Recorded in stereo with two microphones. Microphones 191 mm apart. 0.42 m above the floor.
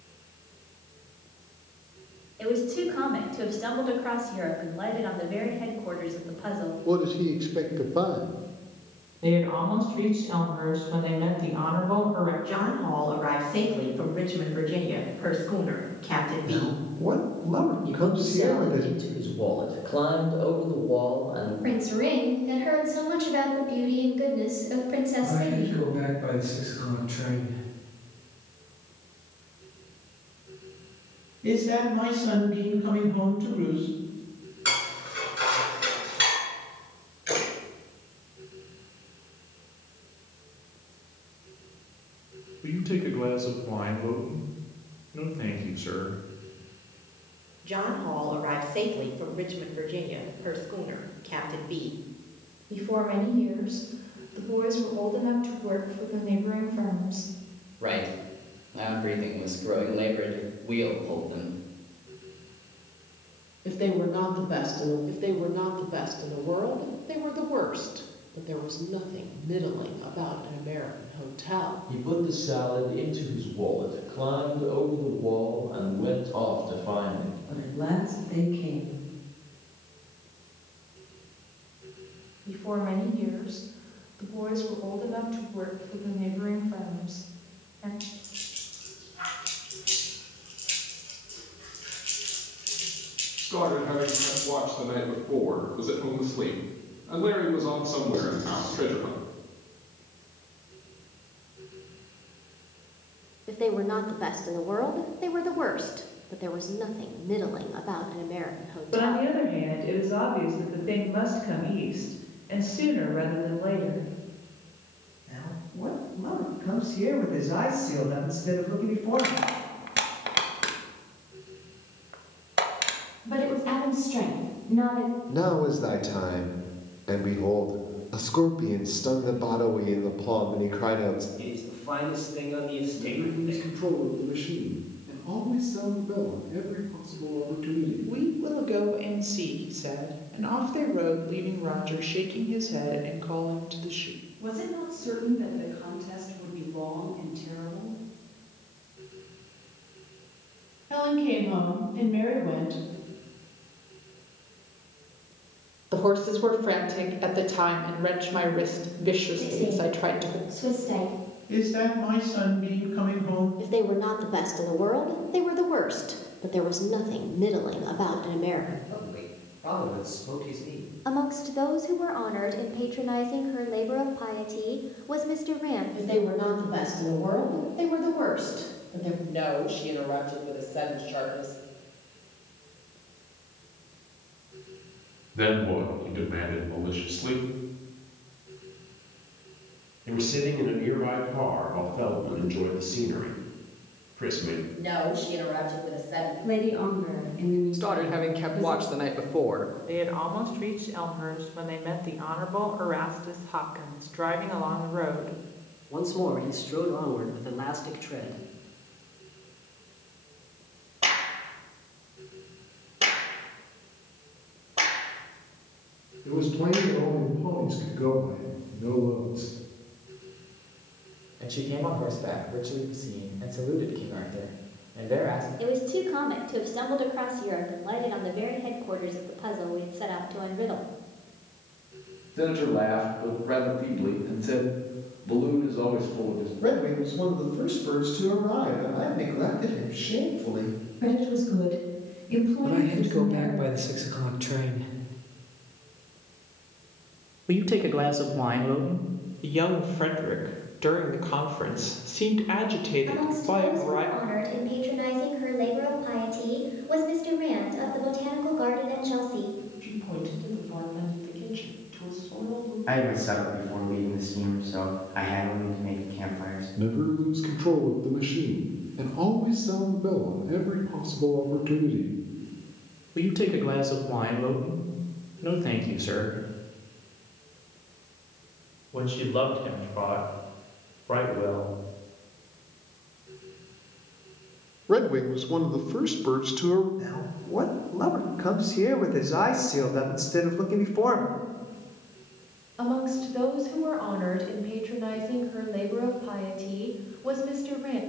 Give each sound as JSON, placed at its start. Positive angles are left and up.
{"t": 2.4, "sound": "a woman speaking", "side_deg": 0, "distance_m": 2.5}
{"t": 6.8, "sound": "a man speaking", "side_deg": -20, "distance_m": 0.8}
{"t": 9.2, "sound": "a woman speaking", "side_deg": -20, "distance_m": 2.0}
{"t": 12.4, "sound": "a woman speaking", "side_deg": 25, "distance_m": 3.5}
{"t": 16.5, "sound": "a man speaking", "side_deg": -30, "distance_m": 1.3}
{"t": 17.9, "sound": "a man speaking", "side_deg": 25, "distance_m": 1.8}
{"t": 21.6, "sound": "a woman speaking", "side_deg": -60, "distance_m": 2.5}
{"t": 25.2, "sound": "a man speaking", "side_deg": 65, "distance_m": 1.8}
{"t": 31.4, "sound": "a man speaking", "side_deg": -65, "distance_m": 4.0}
{"t": 34.6, "sound": "dishes clattering", "side_deg": -75, "distance_m": 3.0}
{"t": 37.3, "sound": "a camera shutter", "side_deg": 65, "distance_m": 3.0}
{"t": 42.6, "sound": "a man speaking", "side_deg": 15, "distance_m": 1.5}
{"t": 47.6, "sound": "a woman speaking", "side_deg": -45, "distance_m": 1.3}
{"t": 52.7, "sound": "a woman speaking", "side_deg": -45, "distance_m": 1.8}
{"t": 57.8, "sound": "a man speaking", "side_deg": -40, "distance_m": 1.5}
{"t": 63.6, "sound": "a woman speaking", "side_deg": 55, "distance_m": 1.6}
{"t": 65.1, "sound": "a woman speaking", "side_deg": -45, "distance_m": 1.0}
{"t": 71.9, "sound": "a man speaking", "side_deg": -25, "distance_m": 2.5}
{"t": 77.5, "sound": "a woman speaking", "side_deg": 15, "distance_m": 2.5}
{"t": 82.5, "sound": "a woman speaking", "side_deg": 5, "distance_m": 3.0}
{"t": 88.0, "sound": "a rattle", "side_deg": -30, "distance_m": 2.0}
{"t": 93.4, "sound": "a man speaking", "side_deg": -15, "distance_m": 3.5}
{"t": 98.1, "sound": "writing", "side_deg": -15, "distance_m": 1.4}
{"t": 103.5, "sound": "a woman speaking", "side_deg": 5, "distance_m": 0.8}
{"t": 108.9, "sound": "a woman speaking", "side_deg": 50, "distance_m": 1.5}
{"t": 115.3, "sound": "a man speaking", "side_deg": 40, "distance_m": 3.5}
{"t": 119.1, "sound": "crushing", "side_deg": -70, "distance_m": 0.6}
{"t": 123.2, "sound": "a woman speaking", "side_deg": 40, "distance_m": 3.5}
{"t": 125.3, "sound": "a man speaking", "side_deg": 20, "distance_m": 0.9}
{"t": 131.4, "sound": "a man speaking", "side_deg": 30, "distance_m": 4.0}
{"t": 133.0, "sound": "a man speaking", "side_deg": -35, "distance_m": 3.5}
{"t": 138.1, "sound": "a woman speaking", "side_deg": -35, "distance_m": 1.0}
{"t": 144.4, "sound": "a woman speaking", "side_deg": -45, "distance_m": 3.5}
{"t": 150.9, "sound": "a woman speaking", "side_deg": 40, "distance_m": 2.0}
{"t": 155.9, "sound": "a woman speaking", "side_deg": -30, "distance_m": 1.0}
{"t": 159.4, "sound": "a woman speaking", "side_deg": 70, "distance_m": 4.0}
{"t": 161.5, "sound": "a man speaking", "side_deg": 55, "distance_m": 2.5}
{"t": 163.6, "sound": "a woman speaking", "side_deg": 35, "distance_m": 0.9}
{"t": 168.9, "sound": "a man speaking", "side_deg": 55, "distance_m": 3.0}
{"t": 171.1, "sound": "a woman speaking", "side_deg": 20, "distance_m": 0.8}
{"t": 175.9, "sound": "a woman speaking", "side_deg": 35, "distance_m": 3.0}
{"t": 179.2, "sound": "a woman speaking", "side_deg": 40, "distance_m": 2.0}
{"t": 185.3, "sound": "a man speaking", "side_deg": -65, "distance_m": 2.0}
{"t": 190.1, "sound": "a man speaking", "side_deg": -50, "distance_m": 2.0}
{"t": 194.7, "sound": "a woman speaking", "side_deg": -65, "distance_m": 3.0}
{"t": 196.4, "sound": "a woman speaking", "side_deg": 65, "distance_m": 2.0}
{"t": 197.7, "sound": "a man speaking", "side_deg": -5, "distance_m": 1.0}
{"t": 199.9, "sound": "a woman speaking", "side_deg": -10, "distance_m": 0.9}
{"t": 205.9, "sound": "a man speaking", "side_deg": 15, "distance_m": 1.1}
{"t": 211.0, "sound": "a crack", "side_deg": -35, "distance_m": 1.5}
{"t": 216.2, "sound": "a man speaking", "side_deg": 50, "distance_m": 4.0}
{"t": 221.4, "sound": "a man speaking", "side_deg": -20, "distance_m": 1.2}
{"t": 225.6, "sound": "a woman speaking", "side_deg": -25, "distance_m": 1.0}
{"t": 232.4, "sound": "a man speaking", "side_deg": 70, "distance_m": 3.5}
{"t": 236.6, "sound": "a man speaking", "side_deg": 60, "distance_m": 1.9}
{"t": 241.0, "sound": "a woman speaking", "side_deg": 60, "distance_m": 3.0}
{"t": 242.6, "sound": "a man speaking", "side_deg": -35, "distance_m": 1.0}
{"t": 247.5, "sound": "a man speaking", "side_deg": -15, "distance_m": 0.8}
{"t": 249.4, "sound": "a woman speaking", "side_deg": 35, "distance_m": 0.9}
{"t": 253.1, "sound": "a woman speaking", "side_deg": -55, "distance_m": 1.8}
{"t": 259.8, "sound": "a woman speaking", "side_deg": 45, "distance_m": 2.5}
{"t": 262.9, "sound": "a man speaking", "side_deg": 10, "distance_m": 3.5}
{"t": 266.8, "sound": "a man speaking", "side_deg": -30, "distance_m": 0.8}
{"t": 273.1, "sound": "a man speaking", "side_deg": 20, "distance_m": 1.2}
{"t": 278.9, "sound": "a man speaking", "side_deg": 35, "distance_m": 1.9}
{"t": 284.9, "sound": "a man speaking", "side_deg": 0, "distance_m": 0.8}
{"t": 287.0, "sound": "a man speaking", "side_deg": 15, "distance_m": 1.0}
{"t": 292.8, "sound": "a woman speaking", "side_deg": -5, "distance_m": 2.0}